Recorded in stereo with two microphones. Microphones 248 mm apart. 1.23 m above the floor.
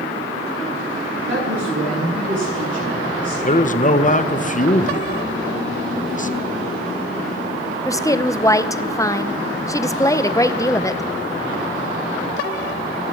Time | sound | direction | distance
1.3 | a woman speaking | 65° right (ahead or behind) | 9 m
3.4 | a man speaking | 30° left (ahead or behind) | 0.9 m
7.8 | a woman speaking | 15° left (ahead or behind) | 0.7 m